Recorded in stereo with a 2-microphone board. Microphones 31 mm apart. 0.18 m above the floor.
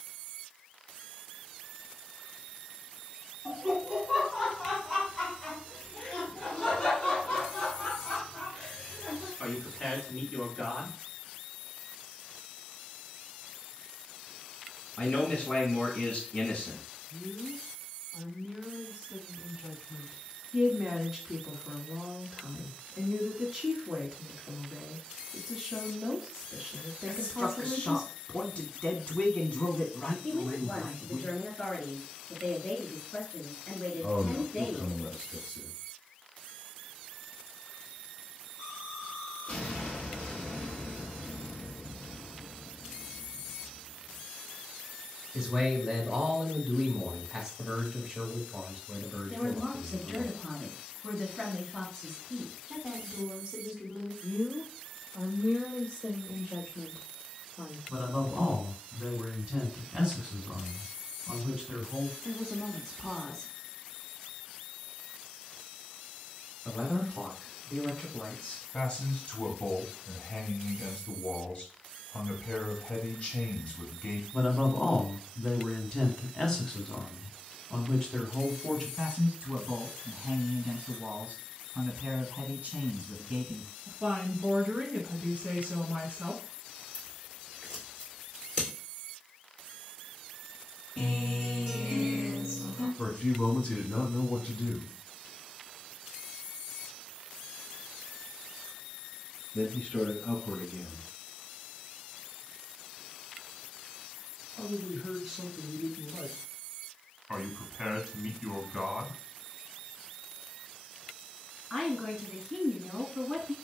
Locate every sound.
3.5 s laughter: 20° right (ahead or behind), 1.7 m; by 9.3 s 20° left (ahead or behind), 3 m
9.4 s a man speaking: 35° left (ahead or behind), 2.5 m
15.0 s a man speaking: 30° left (ahead or behind), 1.7 m
17.1 s a woman speaking: 25° right (ahead or behind), 1.6 m
20.5 s a woman speaking: 10° right (ahead or behind), 1.3 m
27.1 s a man speaking: 40° left (ahead or behind), 1.3 m
30.2 s a woman speaking: 40° left (ahead or behind), 2.5 m
34.0 s a man speaking: 30° left (ahead or behind), 2.5 m
38.6 s an explosion: 35° left (ahead or behind), 2.5 m
45.3 s a man speaking: 20° right (ahead or behind), 1.1 m
49.3 s a woman speaking: 10° left (ahead or behind), 2.5 m
52.7 s a woman speaking: 20° right (ahead or behind), 1.5 m
54.2 s a woman speaking: 25° left (ahead or behind), 2.5 m
57.9 s a man speaking: 20° right (ahead or behind), 1.9 m
62.2 s a woman speaking: 5° left (ahead or behind), 1.1 m
66.7 s a man speaking: 15° left (ahead or behind), 1.3 m
68.7 s a man speaking: 25° left (ahead or behind), 1.5 m
74.3 s a man speaking: 20° left (ahead or behind), 1.0 m
79.0 s a man speaking: 45° right (ahead or behind), 1.5 m
83.9 s a woman speaking: 40° right (ahead or behind), 1.6 m
86.9 s scissors: 30° left (ahead or behind), 2.5 m
91.0 s a guitar: 25° left (ahead or behind), 3 m
93.0 s a man speaking: 30° left (ahead or behind), 1.5 m
99.5 s a man speaking: 40° left (ahead or behind), 1.6 m
104.6 s a man speaking: 15° right (ahead or behind), 1.1 m
107.3 s a man speaking: 20° right (ahead or behind), 1.5 m
111.7 s a woman speaking: 5° left (ahead or behind), 2 m